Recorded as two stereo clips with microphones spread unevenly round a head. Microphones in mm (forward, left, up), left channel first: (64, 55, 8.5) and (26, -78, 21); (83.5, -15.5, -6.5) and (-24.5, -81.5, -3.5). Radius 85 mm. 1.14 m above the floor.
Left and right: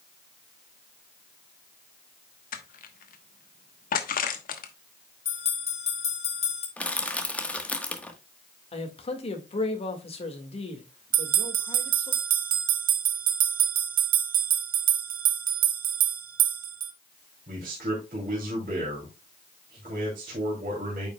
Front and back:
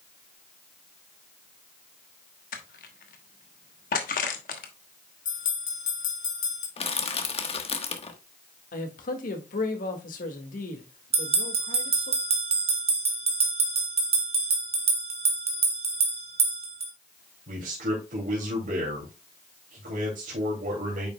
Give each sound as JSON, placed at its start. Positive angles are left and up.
{"t": 2.5, "sound": "crushing", "azimuth_deg": 60, "distance_m": 1.1}
{"t": 5.2, "sound": "a bell", "azimuth_deg": 40, "distance_m": 2.5}
{"t": 6.8, "sound": "crushing", "azimuth_deg": -5, "distance_m": 1.3}
{"t": 8.7, "sound": "a man speaking", "azimuth_deg": 35, "distance_m": 1.8}
{"t": 11.1, "sound": "a bell", "azimuth_deg": -120, "distance_m": 1.2}
{"t": 17.5, "sound": "a man speaking", "azimuth_deg": -145, "distance_m": 2.5}